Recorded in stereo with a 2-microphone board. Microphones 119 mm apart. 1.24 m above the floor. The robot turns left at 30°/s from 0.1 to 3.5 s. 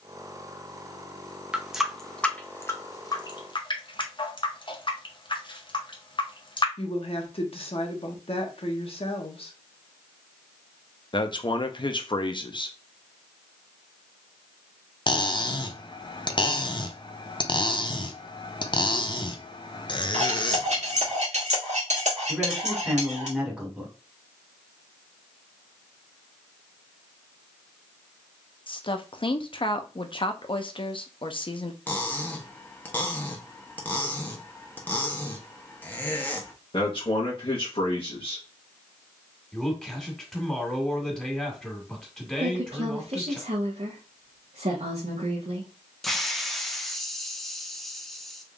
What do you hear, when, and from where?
1.5 s a running tap: 10° right (ahead or behind), 0.7 m; by 6.7 s 40° left (ahead or behind), 0.7 m
6.8 s a woman speaking: 50° left (ahead or behind), 1.0 m
11.1 s a man speaking: 40° left (ahead or behind), 0.6 m
15.1 s cutlery clinking: 40° left (ahead or behind), 0.6 m
20.1 s cutlery clinking: 75° right (ahead or behind), 1.7 m
22.3 s a man speaking: 5° right (ahead or behind), 2 m
28.7 s a woman speaking: 45° left (ahead or behind), 0.6 m
31.9 s cutlery clinking: 15° left (ahead or behind), 0.8 m
36.7 s a man speaking: 50° left (ahead or behind), 1.1 m
39.5 s a man speaking: 5° left (ahead or behind), 1.9 m
42.4 s a woman speaking: 80° right, 1.2 m
46.0 s a hiss: centre (ahead or behind), 0.7 m